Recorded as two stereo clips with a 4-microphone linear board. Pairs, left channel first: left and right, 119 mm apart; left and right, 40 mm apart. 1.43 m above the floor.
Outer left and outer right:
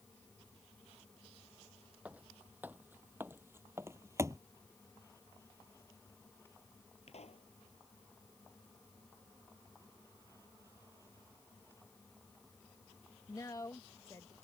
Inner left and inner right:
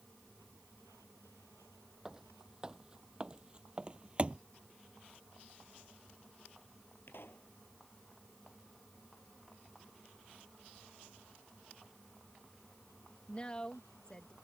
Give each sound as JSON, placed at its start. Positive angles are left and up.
{"t": 2.0, "sound": "footsteps", "side_deg": -15}
{"t": 7.1, "sound": "a pop", "side_deg": 65}
{"t": 13.3, "sound": "a woman speaking", "side_deg": 30}